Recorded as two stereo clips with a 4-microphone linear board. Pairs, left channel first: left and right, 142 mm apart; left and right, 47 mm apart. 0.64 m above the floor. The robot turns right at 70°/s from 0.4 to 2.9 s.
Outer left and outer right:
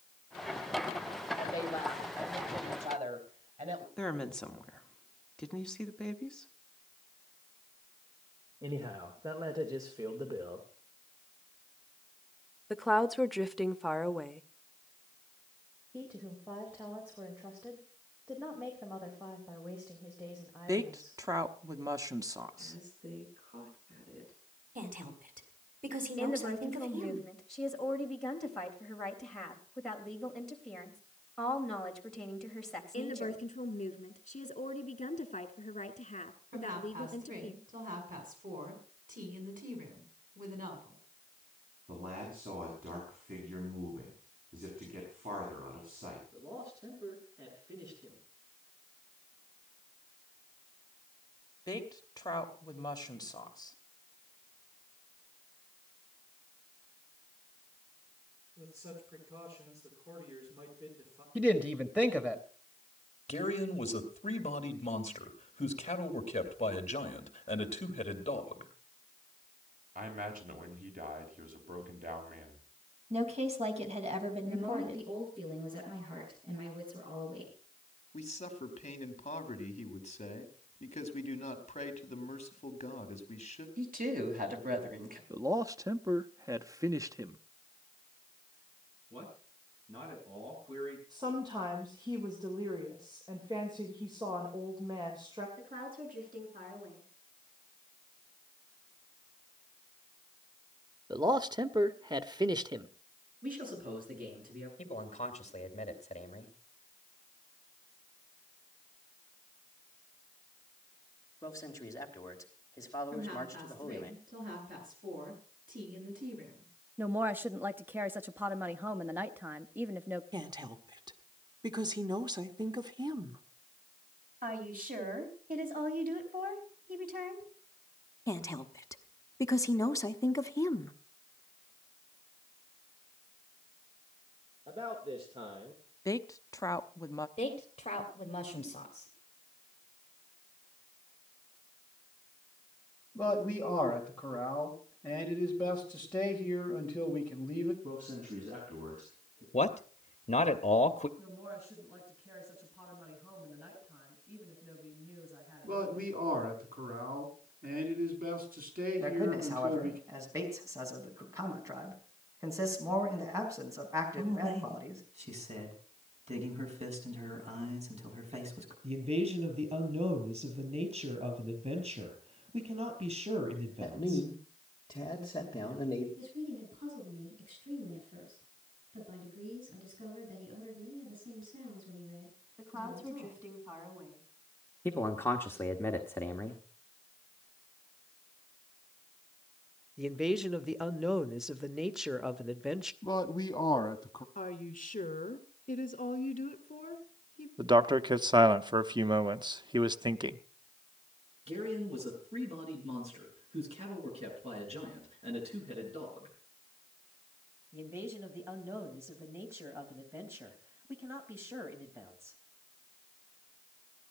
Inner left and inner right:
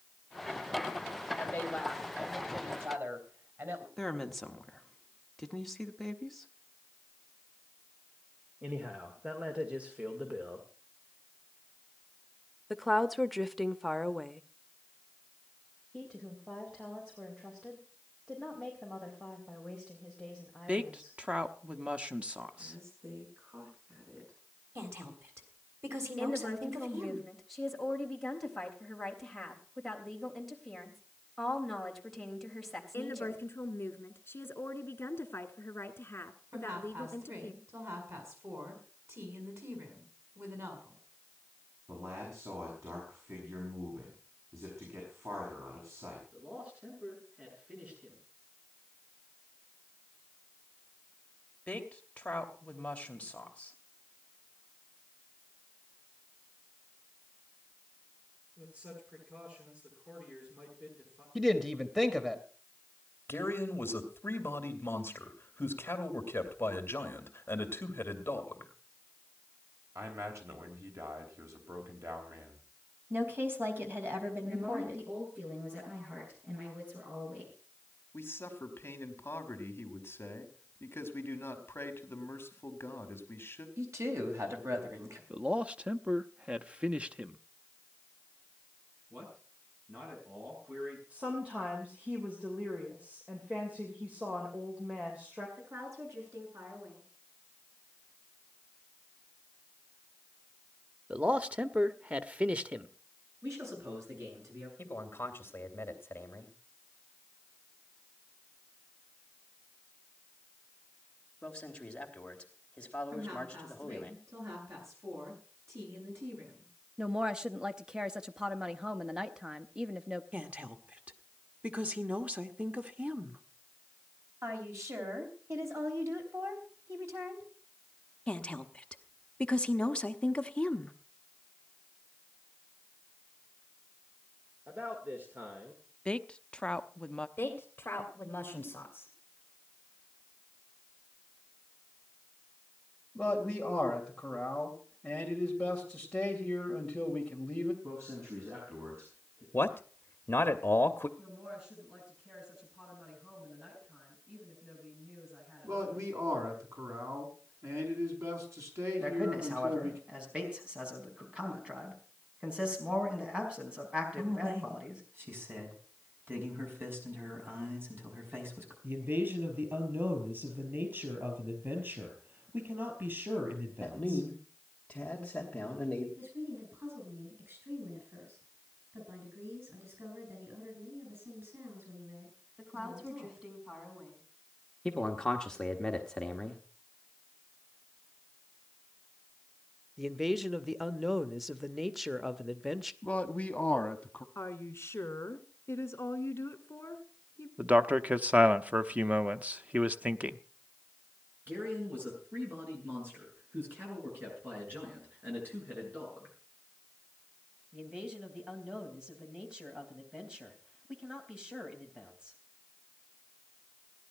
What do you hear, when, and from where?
1.4 s a woman speaking: 135° left, 3.5 m; by 3.9 s 115° right, 3.5 m
4.0 s a woman speaking: 5° left (ahead or behind), 1.3 m
8.6 s a man speaking: 25° right (ahead or behind), 1.7 m
12.7 s a woman speaking: centre (ahead or behind), 0.7 m
15.9 s a woman speaking: 10° right (ahead or behind), 3.5 m
20.7 s a woman speaking: 25° right (ahead or behind), 1.0 m
22.6 s a woman speaking: 65° right (ahead or behind), 8 m
24.8 s a woman speaking: 70° right (ahead or behind), 3.5 m
26.2 s a woman speaking: 5° left (ahead or behind), 3.5 m
32.9 s a woman speaking: 55° left (ahead or behind), 1.8 m
36.5 s a woman speaking: 75° right (ahead or behind), 6 m
41.9 s a man speaking: 80° right, 6 m
46.3 s a man speaking: 20° right (ahead or behind), 8 m
51.7 s a woman speaking: 30° left (ahead or behind), 2.5 m
58.6 s a man speaking: 20° right (ahead or behind), 8.5 m
61.4 s a woman speaking: 10° right (ahead or behind), 1.2 m
63.3 s a man speaking: 50° left (ahead or behind), 2.5 m
70.0 s a man speaking: 75° right (ahead or behind), 3 m
73.1 s a woman speaking: 50° right (ahead or behind), 3.5 m
74.4 s a woman speaking: 40° right (ahead or behind), 8 m
78.1 s a man speaking: 50° left (ahead or behind), 2.5 m
83.8 s a woman speaking: 75° right (ahead or behind), 3 m
85.3 s a man speaking: 25° right (ahead or behind), 0.6 m
89.1 s a man speaking: 45° right (ahead or behind), 7 m
91.1 s a woman speaking: 30° right (ahead or behind), 3 m
95.6 s a woman speaking: 80° right, 8 m
101.1 s a man speaking: 30° right (ahead or behind), 0.8 m
103.4 s a man speaking: 80° right, 8 m
104.8 s a man speaking: 50° left (ahead or behind), 2.5 m
111.4 s a man speaking: 25° left (ahead or behind), 3 m
113.1 s a woman speaking: 75° right (ahead or behind), 8.5 m
117.0 s a woman speaking: 15° right (ahead or behind), 0.7 m
120.3 s a woman speaking: 30° right (ahead or behind), 1.2 m
124.4 s a woman speaking: 80° right, 3.5 m
128.3 s a woman speaking: 25° left (ahead or behind), 1.2 m
134.7 s a man speaking: 40° right (ahead or behind), 2 m
136.1 s a woman speaking: 25° left (ahead or behind), 0.6 m
137.4 s a woman speaking: 45° left (ahead or behind), 2 m
143.2 s a man speaking: 10° left (ahead or behind), 3 m
147.8 s a man speaking: 65° right (ahead or behind), 5.5 m
149.5 s a man speaking: 50° left (ahead or behind), 1.0 m
151.2 s a woman speaking: 15° right (ahead or behind), 8 m
155.6 s a man speaking: 85° right, 4.5 m
159.0 s a man speaking: 20° right (ahead or behind), 4.5 m
164.2 s a man speaking: 50° right (ahead or behind), 5 m
168.8 s a man speaking: 50° right (ahead or behind), 5 m
173.8 s a man speaking: 25° left (ahead or behind), 2.5 m
176.2 s a woman speaking: 65° right (ahead or behind), 9.5 m
182.6 s a woman speaking: 15° right (ahead or behind), 6 m
184.8 s a man speaking: 15° left (ahead or behind), 1.4 m
190.0 s a man speaking: 5° right (ahead or behind), 0.8 m
193.0 s a man speaking: 30° left (ahead or behind), 1.2 m
194.3 s a woman speaking: 65° left (ahead or behind), 1.8 m
197.6 s a man speaking: 30° right (ahead or behind), 0.6 m
201.5 s a man speaking: 45° right (ahead or behind), 7.5 m
207.7 s a man speaking: 15° right (ahead or behind), 3 m